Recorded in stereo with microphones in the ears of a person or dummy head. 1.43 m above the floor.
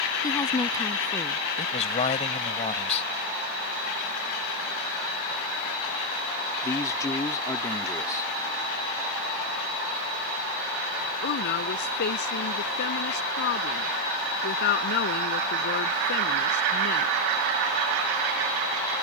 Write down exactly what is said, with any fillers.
He has no time free. It was writhing in the waters. These Jews are dangerous. Una was facing the feminist problem without knowing what the word feminist meant.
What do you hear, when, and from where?
0.2 s a woman speaking: 20° left (ahead or behind); by 1.4 s 25° left (ahead or behind)
1.6 s a man speaking: 35° left (ahead or behind)
6.6 s a man speaking: 15° left (ahead or behind)
11.2 s a woman speaking: 55° left (ahead or behind)